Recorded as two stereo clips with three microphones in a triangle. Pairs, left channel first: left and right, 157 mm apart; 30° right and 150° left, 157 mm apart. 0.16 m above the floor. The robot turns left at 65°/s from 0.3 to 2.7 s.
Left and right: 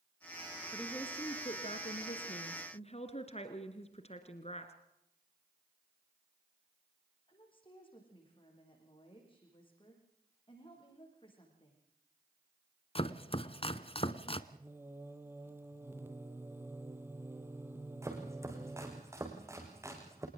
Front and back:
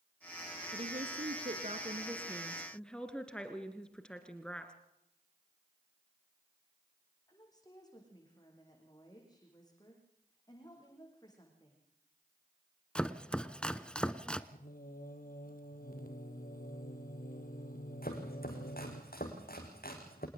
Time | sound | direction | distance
0.7 | a woman speaking | 175° right | 2.5 m
7.3 | a woman speaking | 35° left | 9 m
12.9 | chopping | 50° left | 0.9 m
14.5 | singing | 15° right | 1.9 m
18.0 | chopping | 20° right | 5 m